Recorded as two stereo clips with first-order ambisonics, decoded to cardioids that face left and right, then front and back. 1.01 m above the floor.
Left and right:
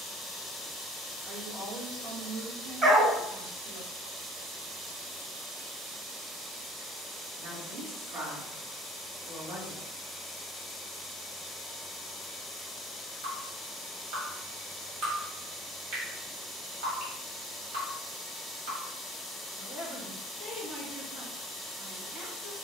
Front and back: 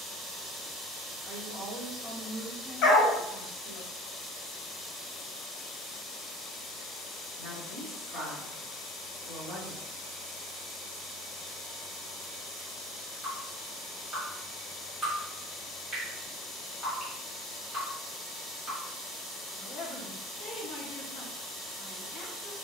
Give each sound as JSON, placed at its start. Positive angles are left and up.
{"t": 1.2, "sound": "a woman speaking", "azimuth_deg": -70, "distance_m": 1.2}
{"t": 2.8, "sound": "a dog barking", "azimuth_deg": -30, "distance_m": 1.0}
{"t": 7.4, "sound": "a woman speaking", "azimuth_deg": -65, "distance_m": 1.4}
{"t": 13.2, "sound": "dripping", "azimuth_deg": -90, "distance_m": 1.9}
{"t": 19.6, "sound": "a woman speaking", "azimuth_deg": -35, "distance_m": 1.5}